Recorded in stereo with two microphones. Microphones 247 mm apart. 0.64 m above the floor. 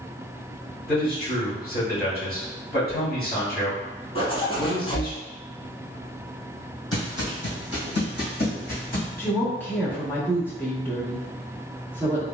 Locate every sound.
0.9 s a man speaking: 35° left (ahead or behind), 1.8 m
4.2 s a zipper: 20° left (ahead or behind), 1.2 m
6.9 s footsteps: 55° left (ahead or behind), 1.6 m; by 9.1 s 35° left (ahead or behind), 2.5 m
9.2 s a woman speaking: 10° left (ahead or behind), 1.0 m